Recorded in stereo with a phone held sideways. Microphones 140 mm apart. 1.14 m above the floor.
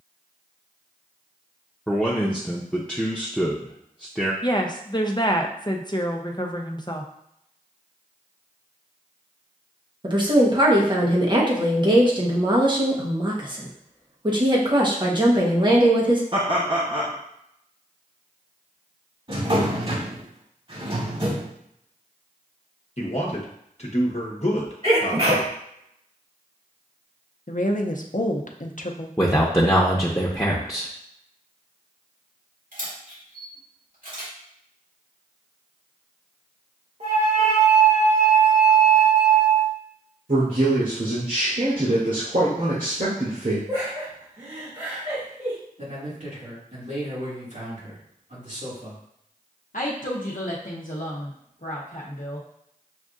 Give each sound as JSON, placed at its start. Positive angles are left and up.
{"t": 1.9, "sound": "a man speaking", "side_deg": 5, "distance_m": 0.5}
{"t": 4.4, "sound": "a woman speaking", "side_deg": 30, "distance_m": 0.6}
{"t": 10.0, "sound": "a woman speaking", "side_deg": -30, "distance_m": 1.0}
{"t": 16.3, "sound": "laughter", "side_deg": -35, "distance_m": 1.0}
{"t": 19.3, "sound": "a drawer", "side_deg": -40, "distance_m": 2.5}
{"t": 23.0, "sound": "a man speaking", "side_deg": 50, "distance_m": 1.1}
{"t": 24.8, "sound": "a sneeze", "side_deg": -45, "distance_m": 2.5}
{"t": 27.5, "sound": "a woman speaking", "side_deg": 60, "distance_m": 0.5}
{"t": 29.2, "sound": "a man speaking", "side_deg": 20, "distance_m": 0.6}
{"t": 32.7, "sound": "a camera shutter", "side_deg": -70, "distance_m": 1.9}
{"t": 37.0, "sound": "a flute", "side_deg": -45, "distance_m": 2.0}
{"t": 40.3, "sound": "a man speaking", "side_deg": -70, "distance_m": 2.0}
{"t": 43.7, "sound": "laughter", "side_deg": -35, "distance_m": 1.8}
{"t": 45.8, "sound": "a man speaking", "side_deg": -55, "distance_m": 2.0}
{"t": 49.7, "sound": "a woman speaking", "side_deg": 65, "distance_m": 0.8}